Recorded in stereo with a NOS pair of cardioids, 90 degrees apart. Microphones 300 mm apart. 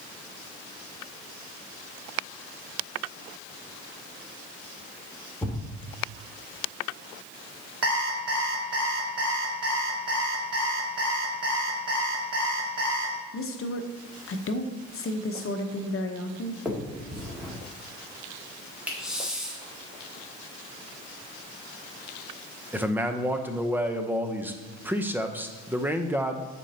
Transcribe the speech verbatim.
Miss Stewart, I don't see this sort of thing very often. If a man walked in the way of all these precepts, the rain god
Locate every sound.
5.4 s a thud: 10° left, 1.8 m
7.8 s an alarm clock: 50° right, 1.7 m
13.3 s a woman speaking: 45° left, 0.9 m
16.6 s a finger snap: 5° right, 1.8 m
19.0 s a hiss: straight ahead, 1.2 m
22.7 s a man speaking: 5° right, 0.7 m